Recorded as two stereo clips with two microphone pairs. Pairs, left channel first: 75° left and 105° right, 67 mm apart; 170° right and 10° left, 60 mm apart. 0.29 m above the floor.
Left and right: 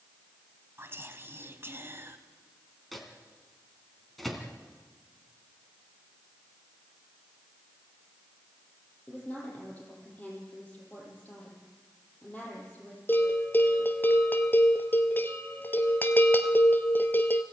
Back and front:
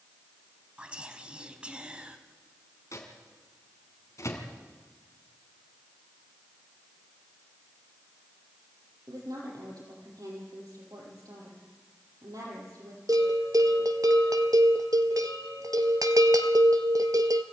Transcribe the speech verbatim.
Whatever you do. He was not an eligible companion for Mister Wharton's daughter, a matter as to which...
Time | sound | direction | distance
0.8 | whispering | 60° right | 2 m
2.9 | a microwave | 165° left | 3 m
9.1 | a woman speaking | 10° left | 8.5 m
13.1 | a bell | 15° left | 1.2 m